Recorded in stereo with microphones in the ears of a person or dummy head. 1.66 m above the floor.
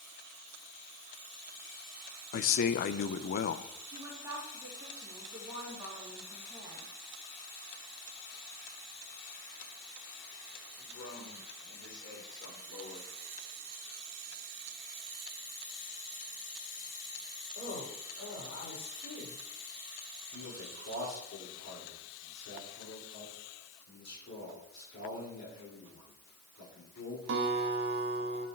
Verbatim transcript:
I say I knew it well. He went back to the kitchen with the wine bottle in his hand. He groaned and his head sunk lower. Oh, oh, I see. He looked across the apartment and sat curled up in the straw, scowling at everyone, talking broken.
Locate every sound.
2.3 s a man speaking: 45° left (ahead or behind), 0.9 m
3.9 s a woman speaking: 10° right (ahead or behind), 2.5 m
10.8 s a man speaking: 65° left (ahead or behind), 4.5 m
17.6 s a woman speaking: 60° left (ahead or behind), 6.5 m
20.3 s a man speaking: 70° left (ahead or behind), 6.5 m
27.3 s a guitar: 75° right (ahead or behind), 2.5 m